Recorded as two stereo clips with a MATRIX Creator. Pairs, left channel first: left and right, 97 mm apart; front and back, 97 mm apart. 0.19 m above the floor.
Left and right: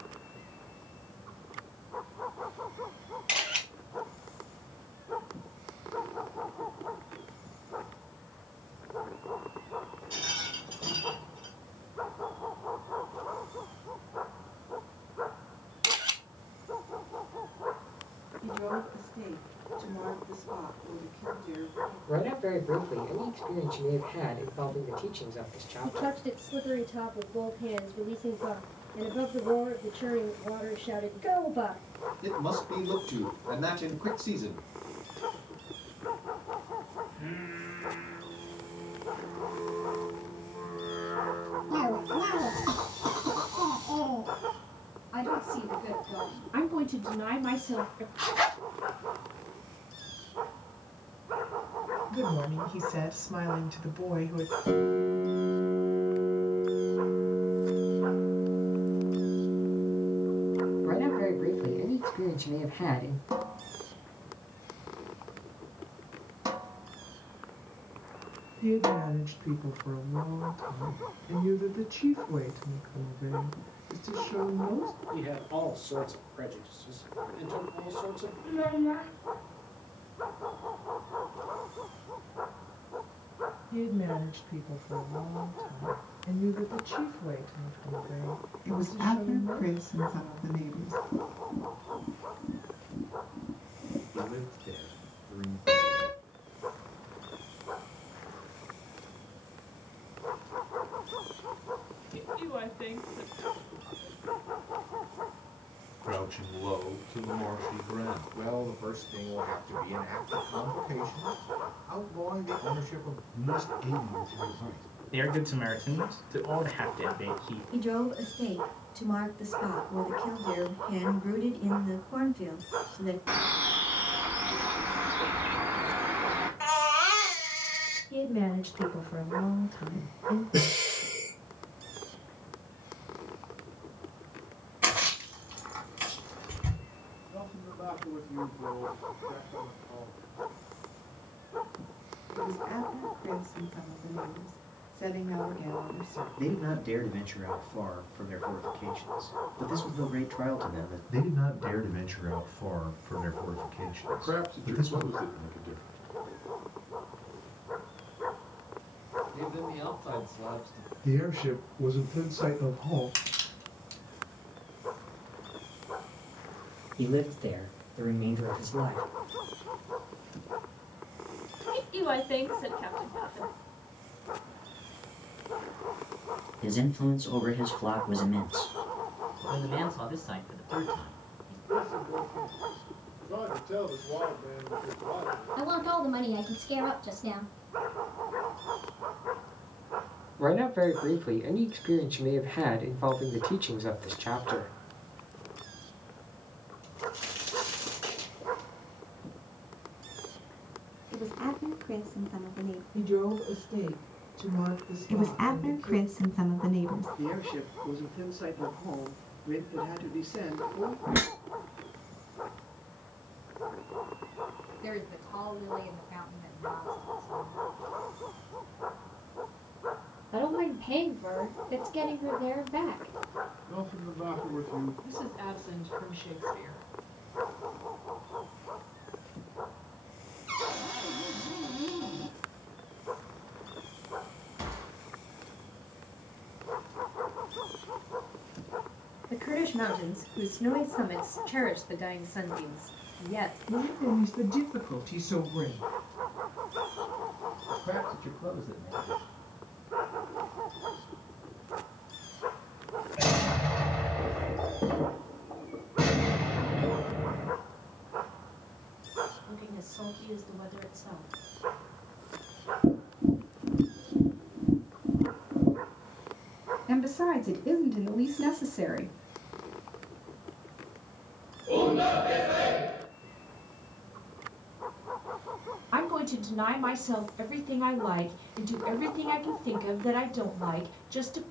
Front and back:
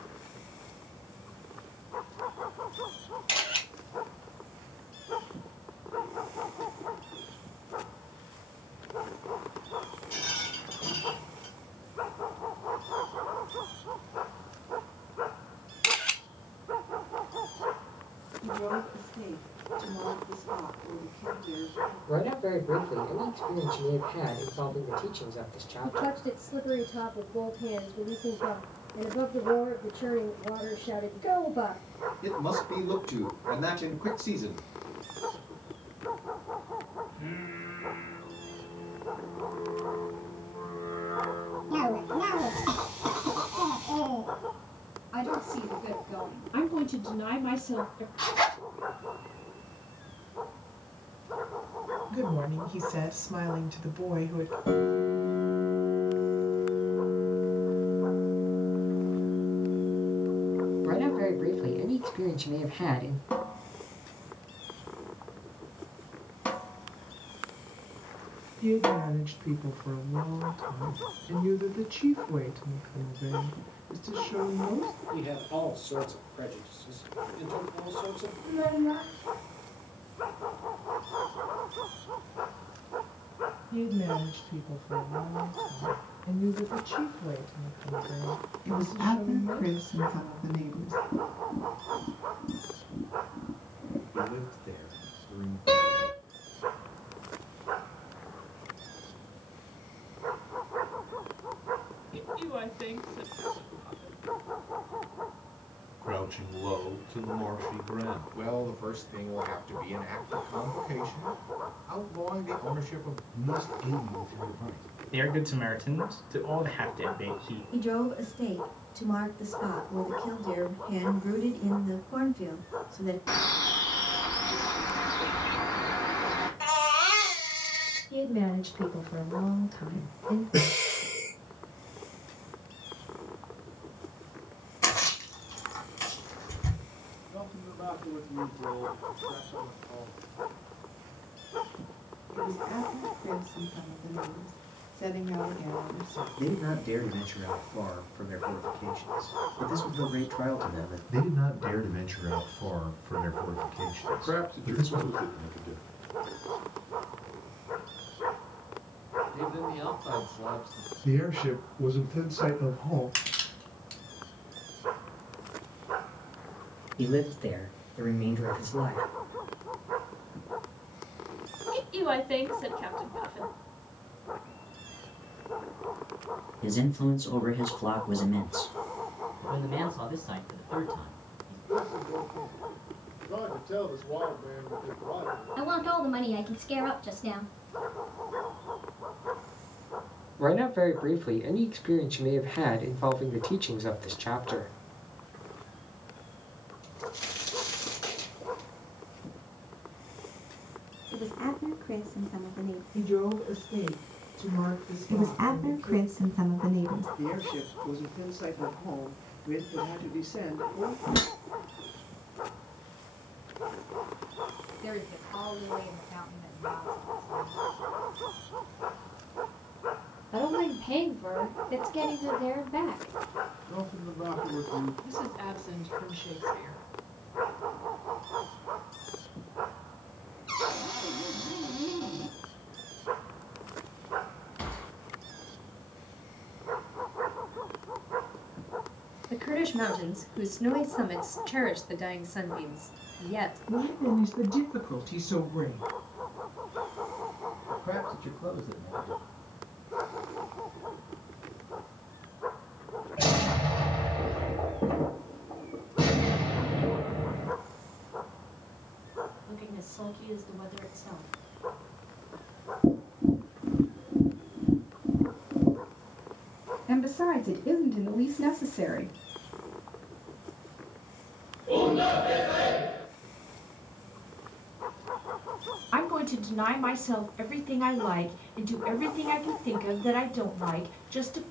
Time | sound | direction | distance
3.3 | a camera shutter | 10° right | 1.5 m
10.1 | a rattle | 65° right | 3 m
15.8 | a camera shutter | 75° right | 0.7 m
18.4 | a woman speaking | 15° right | 3 m
22.1 | a man speaking | 5° left | 2.5 m
25.8 | a woman speaking | 20° right | 3 m
32.2 | a man speaking | 45° right | 2.5 m
37.1 | singing | 5° left | 3 m
41.7 | a cough | 105° right | 1.5 m
45.1 | a woman speaking | 30° left | 1.7 m
46.5 | a woman speaking | 25° right | 3.5 m
48.2 | a zipper | 10° right | 3 m
52.1 | a woman speaking | 145° right | 1.3 m
54.7 | a piano | 30° right | 3 m
60.8 | a man speaking | 100° left | 1.2 m
63.3 | a cupboard door | 70° right | 0.6 m
68.6 | a woman speaking | 115° right | 1.3 m
75.1 | a man speaking | 10° right | 3 m
78.4 | a child speaking | 155° left | 0.9 m
83.7 | a woman speaking | 25° left | 2.5 m
88.7 | a woman speaking | 65° left | 1.6 m
91.1 | tapping | 5° left | 0.8 m
94.1 | a man speaking | straight ahead | 2.5 m
95.7 | a door slam | 10° right | 2 m
102.1 | a woman speaking | 100° left | 1.0 m
106.0 | a man speaking | 145° right | 1.1 m
108.3 | a man speaking | 100° right | 1.5 m
113.3 | a man speaking | 155° left | 1.0 m
115.1 | a man speaking | 130° right | 1.0 m
117.7 | a woman speaking | 10° left | 1.8 m
123.3 | a bird | 30° right | 1.2 m
126.6 | a baby crying | 25° left | 2.0 m
128.1 | a woman speaking | 25° left | 1.8 m
130.5 | breathing | 50° right | 2.5 m
134.8 | a splash | 30° right | 1.3 m
137.3 | a man speaking | 15° right | 2.5 m
142.3 | a woman speaking | 25° left | 2.5 m
146.4 | a man speaking | 20° right | 2 m
151.1 | a man speaking | 135° right | 1.3 m
154.1 | a man speaking | 50° right | 1.5 m
159.3 | a man speaking | 50° left | 1.3 m
161.0 | a man speaking | 100° right | 1.3 m
163.2 | crushing | 70° right | 1.6 m
167.0 | a man speaking | 65° right | 2.5 m
171.7 | a woman speaking | 120° left | 1.2 m
176.6 | a man speaking | 25° left | 1.7 m
179.4 | a man speaking | 145° left | 1.5 m
181.7 | a man speaking | 10° right | 2.5 m
185.6 | a woman speaking | 75° right | 2 m
190.4 | a man speaking | 60° right | 1.0 m
196.8 | a crack | 35° right | 2.5 m
201.1 | a woman speaking | 30° right | 1.6 m
202.9 | a woman speaking | 50° right | 3 m
205.1 | a woman speaking | 175° left | 1.5 m
207.2 | a man speaking | 15° right | 2.5 m
211.1 | a whoosh | 25° right | 0.6 m
214.8 | a woman speaking | 50° left | 1.8 m
220.3 | a woman speaking | 40° right | 3 m
223.7 | a man speaking | 20° right | 1.4 m
225.0 | a woman speaking | 125° right | 1.1 m
230.5 | a cupboard door | 25° right | 3.5 m
234.6 | a gunshot | 60° right | 1.4 m
239.3 | a woman speaking | 90° left | 1.0 m
243.7 | a woman speaking | 30° left | 2.5 m
247.7 | a man speaking | 50° left | 1.5 m
253.2 | an explosion | 10° left | 2.5 m
259.5 | a woman speaking | 50° right | 1.9 m
262.8 | tapping | 100° right | 0.6 m
266.9 | a woman speaking | 10° right | 1.1 m
271.7 | a shout | 35° right | 3.5 m
275.9 | a woman speaking | 70° right | 1.5 m